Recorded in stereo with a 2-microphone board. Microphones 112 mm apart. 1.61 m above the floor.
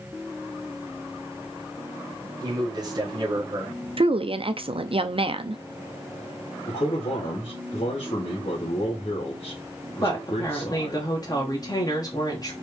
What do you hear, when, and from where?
2.4 s a man speaking: 35° right (ahead or behind), 1.4 m
4.0 s a woman speaking: 55° right (ahead or behind), 0.7 m
6.7 s a man speaking: 65° left (ahead or behind), 2 m
10.0 s a woman speaking: 35° left (ahead or behind), 1.3 m